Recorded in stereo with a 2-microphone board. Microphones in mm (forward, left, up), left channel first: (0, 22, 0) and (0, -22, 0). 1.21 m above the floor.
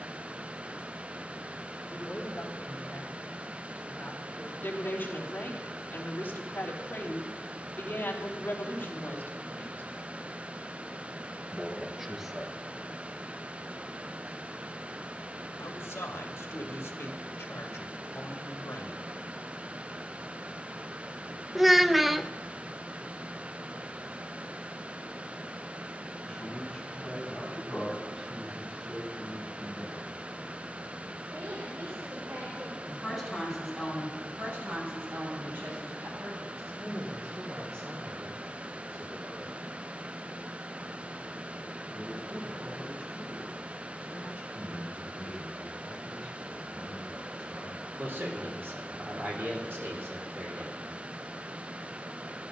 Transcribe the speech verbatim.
Degradation of rank and aristocratic prelude began when the revolution was. Outside stood his faithful charger on the ground. Mama. First time since Ellen, first time since Ellen Winchester's cut her lips. Oh, they're still outside. Well, certainly, our idea of the state is very different.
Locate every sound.
1.9 s a man speaking: 25° left (ahead or behind), 3 m
4.6 s a woman speaking: 50° left (ahead or behind), 3 m
11.5 s a man speaking: 10° right (ahead or behind), 1.4 m
15.6 s a man speaking: 75° left (ahead or behind), 2 m
21.6 s a child speaking: 5° right (ahead or behind), 0.6 m
26.2 s a man speaking: 5° left (ahead or behind), 7 m
31.3 s a woman speaking: 70° right (ahead or behind), 3 m
32.8 s a woman speaking: centre (ahead or behind), 7.5 m
34.2 s a woman speaking: 50° right (ahead or behind), 7.5 m
36.6 s a man speaking: 60° right (ahead or behind), 3 m
41.9 s a man speaking: 40° right (ahead or behind), 5.5 m
48.0 s a man speaking: 50° right (ahead or behind), 3.5 m